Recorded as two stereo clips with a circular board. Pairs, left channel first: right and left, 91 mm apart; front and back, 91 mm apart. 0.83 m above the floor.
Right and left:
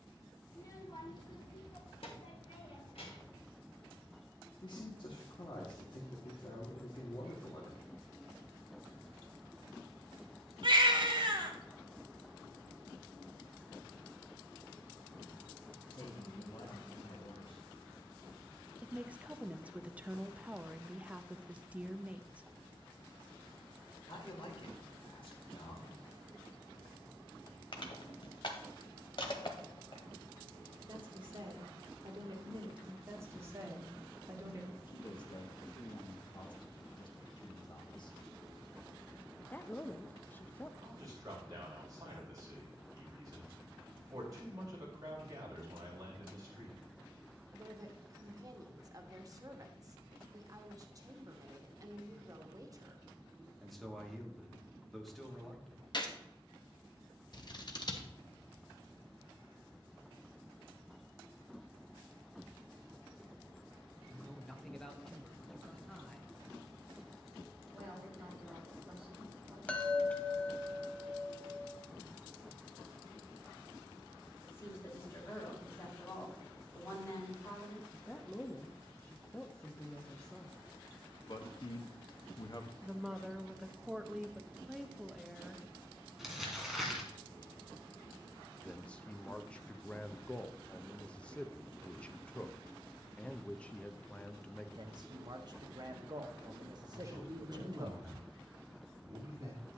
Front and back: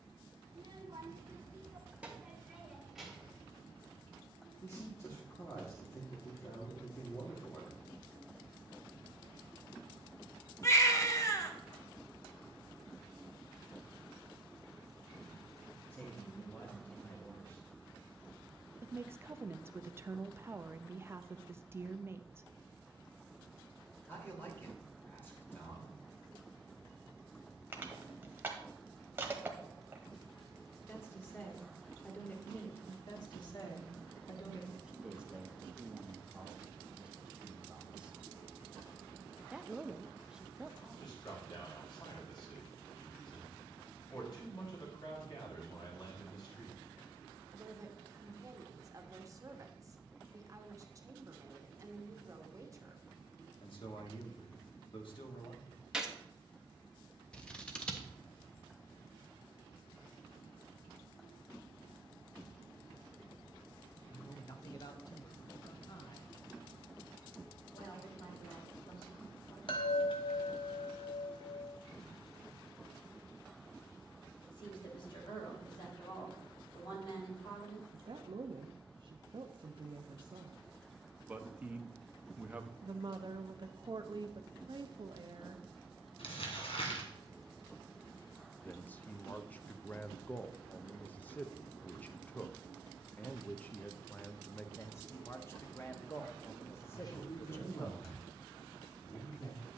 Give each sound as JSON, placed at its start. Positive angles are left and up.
{"t": 0.5, "sound": "a child speaking", "azimuth_deg": -145, "distance_m": 1.6}
{"t": 4.6, "sound": "a man speaking", "azimuth_deg": -55, "distance_m": 1.5}
{"t": 10.6, "sound": "a baby crying", "azimuth_deg": 55, "distance_m": 1.1}
{"t": 15.9, "sound": "a man speaking", "azimuth_deg": -65, "distance_m": 1.3}
{"t": 18.8, "sound": "a woman speaking", "azimuth_deg": 150, "distance_m": 0.5}
{"t": 24.1, "sound": "a man speaking", "azimuth_deg": -65, "distance_m": 3.5}
{"t": 27.7, "sound": "crushing", "azimuth_deg": -115, "distance_m": 1.2}
{"t": 30.9, "sound": "a woman speaking", "azimuth_deg": 65, "distance_m": 2.0}
{"t": 33.1, "sound": "a woman speaking", "azimuth_deg": 35, "distance_m": 2.0}
{"t": 34.8, "sound": "a man speaking", "azimuth_deg": -105, "distance_m": 1.4}
{"t": 39.4, "sound": "a woman speaking", "azimuth_deg": -110, "distance_m": 0.5}
{"t": 40.8, "sound": "a man speaking", "azimuth_deg": 40, "distance_m": 4.0}
{"t": 47.5, "sound": "a woman speaking", "azimuth_deg": 135, "distance_m": 1.1}
{"t": 53.6, "sound": "a man speaking", "azimuth_deg": 0, "distance_m": 1.7}
{"t": 55.9, "sound": "a gunshot", "azimuth_deg": -100, "distance_m": 1.1}
{"t": 57.3, "sound": "scissors", "azimuth_deg": -75, "distance_m": 1.1}
{"t": 64.1, "sound": "a man speaking", "azimuth_deg": -5, "distance_m": 0.9}
{"t": 67.7, "sound": "a woman speaking", "azimuth_deg": 5, "distance_m": 4.5}
{"t": 69.7, "sound": "a chime", "azimuth_deg": -15, "distance_m": 1.1}
{"t": 74.4, "sound": "a woman speaking", "azimuth_deg": -30, "distance_m": 3.5}
{"t": 77.9, "sound": "a woman speaking", "azimuth_deg": -165, "distance_m": 0.7}
{"t": 81.3, "sound": "a man speaking", "azimuth_deg": -110, "distance_m": 1.0}
{"t": 82.8, "sound": "a woman speaking", "azimuth_deg": 175, "distance_m": 0.8}
{"t": 86.2, "sound": "crumpling", "azimuth_deg": 5, "distance_m": 2.5}
{"t": 88.7, "sound": "a man speaking", "azimuth_deg": -35, "distance_m": 0.6}
{"t": 94.8, "sound": "a man speaking", "azimuth_deg": 55, "distance_m": 1.2}
{"t": 96.9, "sound": "a man speaking", "azimuth_deg": 40, "distance_m": 3.0}